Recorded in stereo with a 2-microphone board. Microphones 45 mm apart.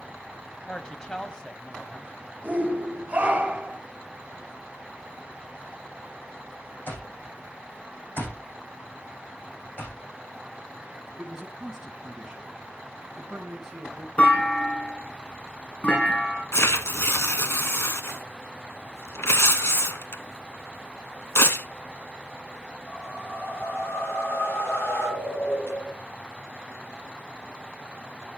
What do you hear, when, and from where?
0.7 s a woman speaking: 15° left (ahead or behind), 1.3 m
2.4 s a shout: 30° right (ahead or behind), 1.7 m
6.9 s an alarm clock: 45° left (ahead or behind), 8.5 m
11.2 s a man speaking: 10° right (ahead or behind), 3 m
14.2 s a clunk: 30° left (ahead or behind), 6.5 m
16.5 s tearing paper: 75° left (ahead or behind), 0.7 m
22.9 s a whoosh: 60° left (ahead or behind), 7 m